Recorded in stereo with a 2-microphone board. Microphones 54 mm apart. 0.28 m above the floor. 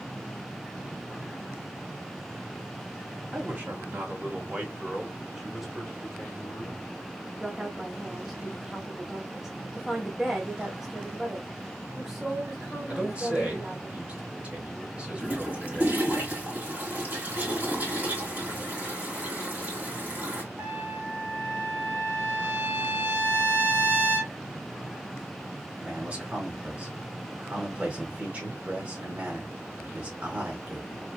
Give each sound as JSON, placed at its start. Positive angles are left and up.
{"t": 3.3, "sound": "a man speaking", "side_deg": -35, "distance_m": 2.0}
{"t": 7.4, "sound": "a woman speaking", "side_deg": -5, "distance_m": 1.2}
{"t": 12.9, "sound": "a man speaking", "side_deg": -25, "distance_m": 2.5}
{"t": 15.2, "sound": "a toilet flushing", "side_deg": -35, "distance_m": 2.5}
{"t": 20.6, "sound": "a trumpet", "side_deg": -35, "distance_m": 2.5}
{"t": 25.8, "sound": "a man speaking", "side_deg": -25, "distance_m": 1.6}